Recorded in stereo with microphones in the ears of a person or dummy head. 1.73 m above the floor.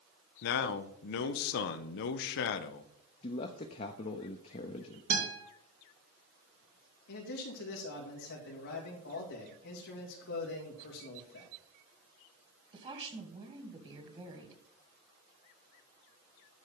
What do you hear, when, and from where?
0.4 s a man speaking: 55° left (ahead or behind), 0.6 m
3.2 s a man speaking: 35° left (ahead or behind), 0.6 m
5.1 s a guitar: 65° right (ahead or behind), 3 m
7.1 s a man speaking: 55° left (ahead or behind), 2 m
12.7 s a woman speaking: 25° right (ahead or behind), 1.6 m